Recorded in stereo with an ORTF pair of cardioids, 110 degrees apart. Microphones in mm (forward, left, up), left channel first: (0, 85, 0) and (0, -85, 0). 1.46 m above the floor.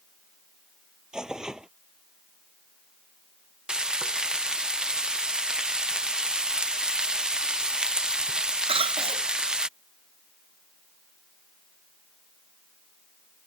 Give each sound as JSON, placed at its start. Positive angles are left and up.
{"t": 1.1, "sound": "tearing paper", "azimuth_deg": -5}
{"t": 3.7, "sound": "frying", "azimuth_deg": -5}
{"t": 8.7, "sound": "a cough", "azimuth_deg": -35}